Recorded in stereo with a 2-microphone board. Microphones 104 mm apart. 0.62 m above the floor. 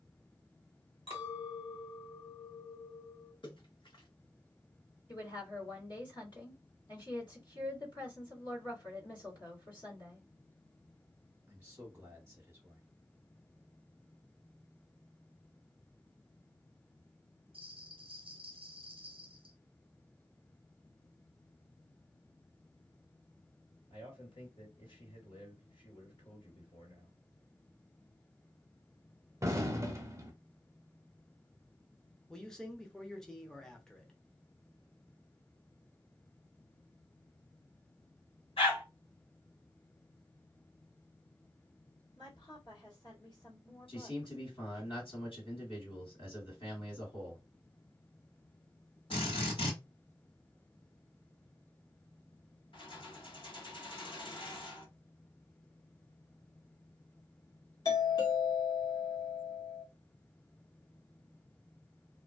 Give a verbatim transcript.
He would have her one day's hunting, and she had secured the presence of Lord Rufford at Mistletoe for Sunday. "I'm so glad," said his wife. "I often think that if she had lived, she would have told you before now." Will you sing before your tea or after it? My papa has sent me some more She books. seemed to be fond not so much of individuals as of the family as a whole.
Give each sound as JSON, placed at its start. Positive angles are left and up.
{"t": 1.1, "sound": "a clink", "side_deg": 75, "distance_m": 1.8}
{"t": 3.4, "sound": "a splash", "side_deg": 55, "distance_m": 0.9}
{"t": 5.1, "sound": "a woman speaking", "side_deg": 50, "distance_m": 1.6}
{"t": 11.5, "sound": "a man speaking", "side_deg": -20, "distance_m": 1.1}
{"t": 17.5, "sound": "a bell", "side_deg": -65, "distance_m": 0.5}
{"t": 23.9, "sound": "a man speaking", "side_deg": 55, "distance_m": 1.8}
{"t": 29.4, "sound": "an explosion", "side_deg": -30, "distance_m": 0.5}
{"t": 32.3, "sound": "a man speaking", "side_deg": 5, "distance_m": 0.6}
{"t": 38.6, "sound": "a dog barking", "side_deg": 85, "distance_m": 1.7}
{"t": 42.2, "sound": "a woman speaking", "side_deg": 45, "distance_m": 1.5}
{"t": 43.9, "sound": "a man speaking", "side_deg": 60, "distance_m": 1.8}
{"t": 49.1, "sound": "a drill", "side_deg": 65, "distance_m": 1.6}
{"t": 52.7, "sound": "keys jangling", "side_deg": 60, "distance_m": 1.5}
{"t": 57.9, "sound": "a doorbell", "side_deg": 40, "distance_m": 1.4}